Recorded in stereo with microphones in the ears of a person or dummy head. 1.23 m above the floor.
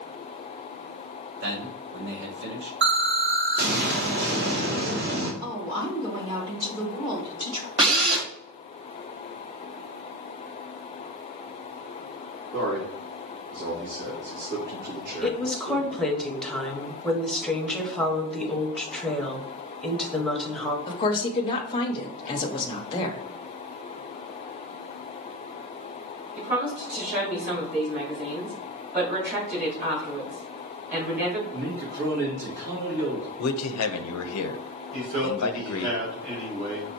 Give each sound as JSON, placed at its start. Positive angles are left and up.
{"t": 1.4, "sound": "a man speaking", "side_deg": -60, "distance_m": 1.1}
{"t": 2.8, "sound": "an explosion", "side_deg": -50, "distance_m": 1.2}
{"t": 5.4, "sound": "a woman speaking", "side_deg": -25, "distance_m": 1.0}
{"t": 7.8, "sound": "a drill", "side_deg": -20, "distance_m": 1.2}
{"t": 12.5, "sound": "a man speaking", "side_deg": -70, "distance_m": 1.9}
{"t": 15.2, "sound": "a woman speaking", "side_deg": 5, "distance_m": 0.8}
{"t": 20.9, "sound": "a woman speaking", "side_deg": 20, "distance_m": 0.6}
{"t": 26.4, "sound": "a woman speaking", "side_deg": -45, "distance_m": 2.0}
{"t": 31.5, "sound": "a man speaking", "side_deg": -75, "distance_m": 2.5}
{"t": 33.4, "sound": "a man speaking", "side_deg": 80, "distance_m": 0.7}
{"t": 34.9, "sound": "a man speaking", "side_deg": -50, "distance_m": 2.5}